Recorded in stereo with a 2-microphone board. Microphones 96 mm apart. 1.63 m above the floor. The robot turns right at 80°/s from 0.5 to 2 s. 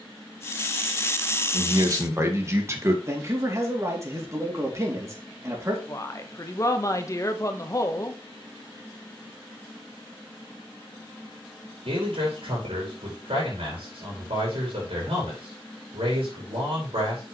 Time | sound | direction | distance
1.5 | a man speaking | 65° right | 1.9 m
3.0 | a man speaking | 30° right (ahead or behind) | 3 m
5.9 | a woman speaking | 35° left (ahead or behind) | 1.2 m
11.8 | a man speaking | 80° right | 4.5 m